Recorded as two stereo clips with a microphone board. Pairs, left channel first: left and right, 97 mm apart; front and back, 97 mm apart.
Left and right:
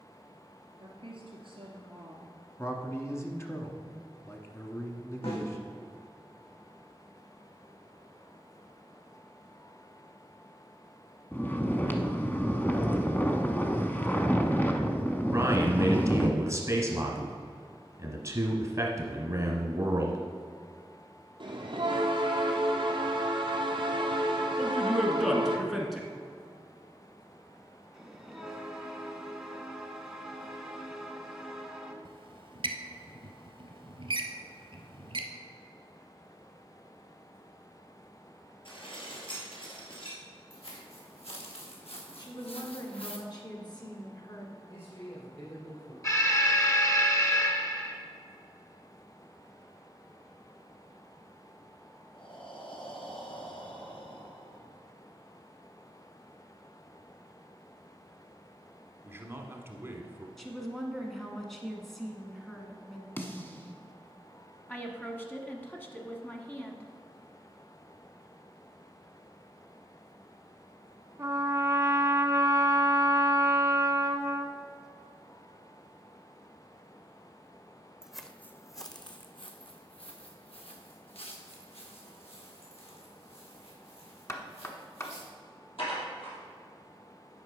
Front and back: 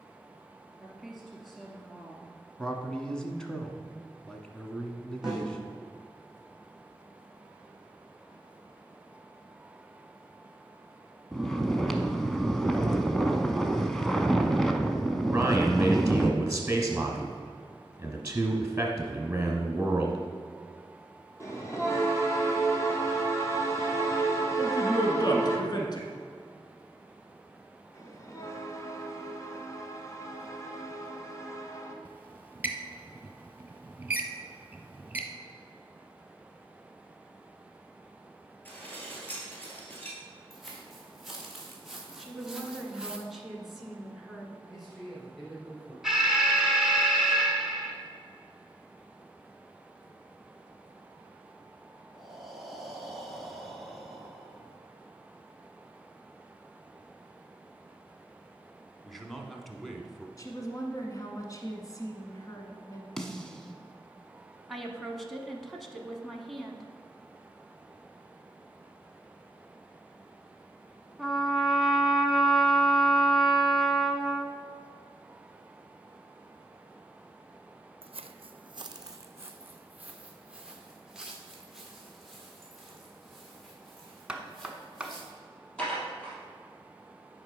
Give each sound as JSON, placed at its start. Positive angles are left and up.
{"t": 0.8, "sound": "a woman speaking", "azimuth_deg": -85, "distance_m": 3.0}
{"t": 2.6, "sound": "a man speaking", "azimuth_deg": 75, "distance_m": 1.1}
{"t": 5.2, "sound": "a snare drum", "azimuth_deg": 95, "distance_m": 3.0}
{"t": 11.3, "sound": "snoring", "azimuth_deg": 80, "distance_m": 0.7}
{"t": 15.3, "sound": "a man speaking", "azimuth_deg": -110, "distance_m": 1.3}
{"t": 21.4, "sound": "a bell", "azimuth_deg": -60, "distance_m": 1.4}
{"t": 24.6, "sound": "a man speaking", "azimuth_deg": 0, "distance_m": 1.4}
{"t": 27.9, "sound": "a bell", "azimuth_deg": -5, "distance_m": 1.1}
{"t": 32.0, "sound": "a squeak", "azimuth_deg": -110, "distance_m": 0.9}
{"t": 38.6, "sound": "dishes clattering", "azimuth_deg": 70, "distance_m": 2.0}
{"t": 40.5, "sound": "footsteps", "azimuth_deg": 90, "distance_m": 3.5}
{"t": 42.2, "sound": "a woman speaking", "azimuth_deg": 90, "distance_m": 1.8}
{"t": 44.7, "sound": "a man speaking", "azimuth_deg": 90, "distance_m": 3.0}
{"t": 46.0, "sound": "an alarm", "azimuth_deg": 100, "distance_m": 1.3}
{"t": 52.1, "sound": "breathing", "azimuth_deg": 90, "distance_m": 1.1}
{"t": 59.0, "sound": "a man speaking", "azimuth_deg": -85, "distance_m": 1.0}
{"t": 60.4, "sound": "a woman speaking", "azimuth_deg": 5, "distance_m": 1.3}
{"t": 63.2, "sound": "a snare drum", "azimuth_deg": 75, "distance_m": 1.0}
{"t": 64.7, "sound": "a woman speaking", "azimuth_deg": 85, "distance_m": 1.0}
{"t": 71.2, "sound": "a trumpet", "azimuth_deg": -85, "distance_m": 0.7}
{"t": 78.0, "sound": "footsteps", "azimuth_deg": -170, "distance_m": 0.5}
{"t": 84.3, "sound": "knocking", "azimuth_deg": 110, "distance_m": 1.0}
{"t": 85.8, "sound": "dishes clattering", "azimuth_deg": 80, "distance_m": 3.0}